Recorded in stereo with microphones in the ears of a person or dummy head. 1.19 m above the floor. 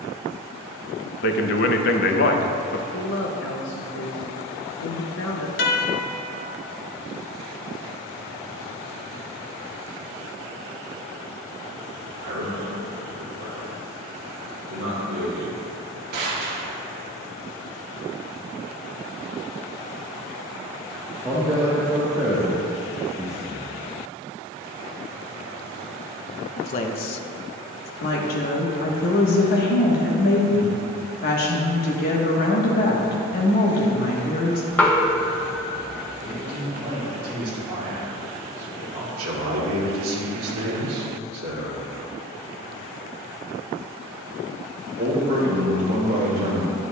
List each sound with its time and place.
1.2 s a man speaking: 55° left (ahead or behind), 0.6 m
2.9 s a man speaking: 60° left (ahead or behind), 0.5 m
5.6 s a guitar: 60° left (ahead or behind), 1.0 m
12.2 s a man speaking: 65° right (ahead or behind), 2 m
16.1 s a gunshot: 60° right (ahead or behind), 1.1 m
21.2 s a man speaking: 10° right (ahead or behind), 1.1 m
26.6 s a man speaking: 35° left (ahead or behind), 0.6 m
28.0 s a woman speaking: 45° left (ahead or behind), 1.2 m
34.7 s knocking: 5° left (ahead or behind), 0.6 m
36.2 s a man speaking: 30° right (ahead or behind), 2 m
39.2 s a man speaking: 70° right (ahead or behind), 1.3 m
45.0 s a man speaking: 45° right (ahead or behind), 2.5 m